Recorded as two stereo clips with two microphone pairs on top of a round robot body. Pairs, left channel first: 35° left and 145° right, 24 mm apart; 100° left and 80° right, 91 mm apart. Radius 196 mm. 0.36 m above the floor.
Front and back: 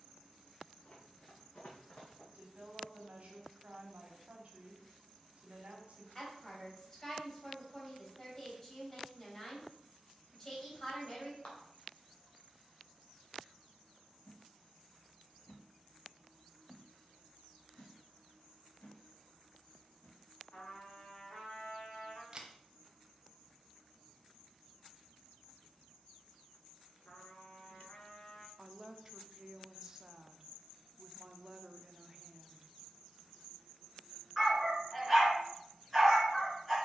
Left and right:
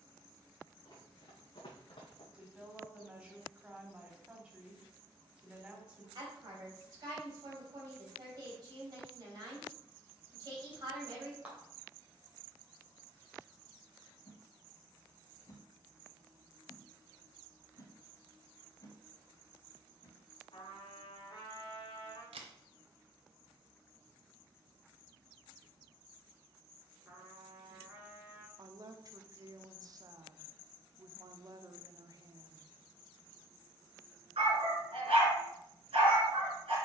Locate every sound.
0.8 s running footsteps: 55° left, 2.5 m; by 2.2 s 75° left, 1.6 m
2.3 s a woman speaking: 155° right, 2 m
6.2 s a woman speaking: 35° right, 3 m
11.4 s a clap: straight ahead, 2 m
14.2 s a whoosh: 45° left, 0.7 m
20.5 s a trumpet: 65° left, 2.5 m
22.3 s a camera shutter: 90° right, 0.8 m
27.1 s a trumpet: 5° right, 1.3 m
28.6 s a woman speaking: 90° right, 1.0 m
34.4 s a dog barking: 55° right, 3.5 m